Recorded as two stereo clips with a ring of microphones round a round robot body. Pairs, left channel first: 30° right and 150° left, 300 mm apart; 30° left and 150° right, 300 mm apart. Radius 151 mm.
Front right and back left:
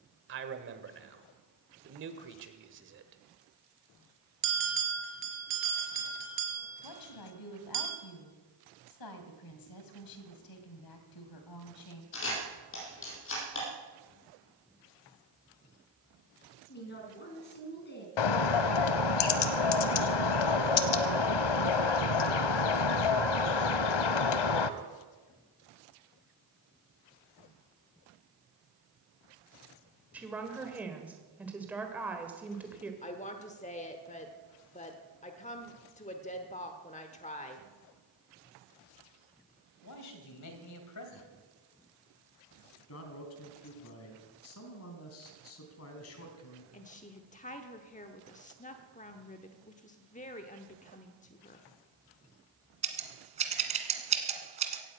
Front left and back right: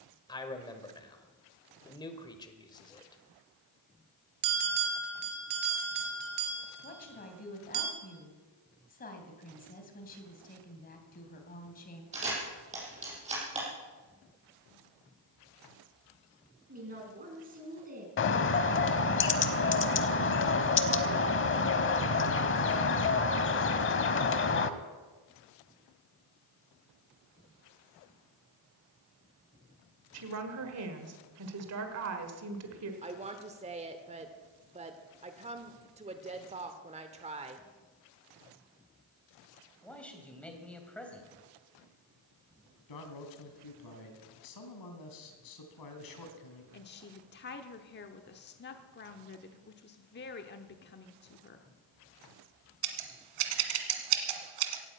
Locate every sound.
0.3 s a man speaking: 105° left, 1.5 m
4.4 s a bell: 160° right, 3.5 m
6.8 s a woman speaking: 30° right, 2.5 m
12.1 s a camera shutter: 80° right, 6 m
16.7 s a woman speaking: 85° right, 4 m
18.2 s a bird: 25° right, 0.7 m
30.1 s a woman speaking: 125° right, 1.7 m
33.0 s a woman speaking: 90° right, 1.1 m
39.8 s a man speaking: 55° right, 3 m
42.9 s a man speaking: 15° left, 3 m
46.7 s a woman speaking: 15° left, 1.0 m
52.8 s scissors: 140° right, 1.6 m